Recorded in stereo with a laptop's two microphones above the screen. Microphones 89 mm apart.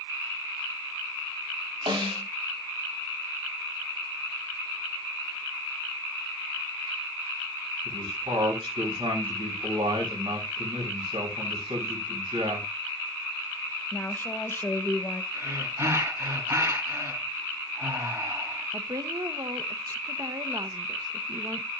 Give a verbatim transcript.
It was Park, still trying to be polite and not commit himself on the subject of Jack. Now shall I show thee what? I'll bring you a roll of chickenberry lozenges if you won't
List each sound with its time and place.
1.9 s a snare drum: 70° right (ahead or behind), 2.5 m
7.8 s a man speaking: 80° right, 8.5 m
13.9 s a woman speaking: 25° left (ahead or behind), 1.0 m
15.3 s breathing: 30° right (ahead or behind), 4 m
18.7 s a woman speaking: 40° right (ahead or behind), 0.8 m